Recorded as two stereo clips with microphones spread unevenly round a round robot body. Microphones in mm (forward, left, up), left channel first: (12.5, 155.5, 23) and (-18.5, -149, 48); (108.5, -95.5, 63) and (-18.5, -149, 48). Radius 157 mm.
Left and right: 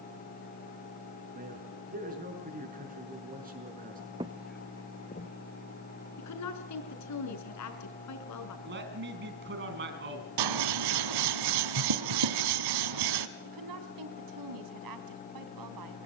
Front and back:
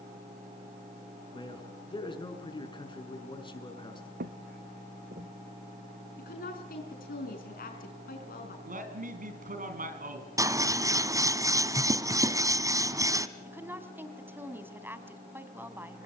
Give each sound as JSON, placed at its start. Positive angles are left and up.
{"t": 1.3, "sound": "a man speaking", "azimuth_deg": -30, "distance_m": 6.0}
{"t": 4.2, "sound": "footsteps", "azimuth_deg": -170, "distance_m": 1.4}
{"t": 6.2, "sound": "a woman speaking", "azimuth_deg": 50, "distance_m": 5.0}
{"t": 8.7, "sound": "a man speaking", "azimuth_deg": -150, "distance_m": 3.5}
{"t": 10.4, "sound": "scissors", "azimuth_deg": -90, "distance_m": 1.4}
{"t": 13.4, "sound": "a woman speaking", "azimuth_deg": -85, "distance_m": 3.5}